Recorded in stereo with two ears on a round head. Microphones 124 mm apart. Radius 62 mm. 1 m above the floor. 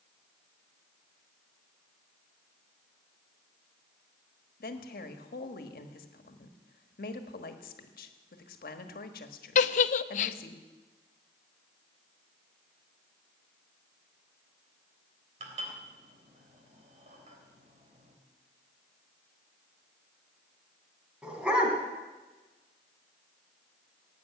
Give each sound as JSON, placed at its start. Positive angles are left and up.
{"t": 4.6, "sound": "a woman speaking", "side_deg": 75, "distance_m": 1.6}
{"t": 9.6, "sound": "a giggle", "side_deg": 55, "distance_m": 0.6}
{"t": 15.4, "sound": "dishes clattering", "side_deg": -50, "distance_m": 3.5}
{"t": 21.2, "sound": "a dog barking", "side_deg": -5, "distance_m": 3.0}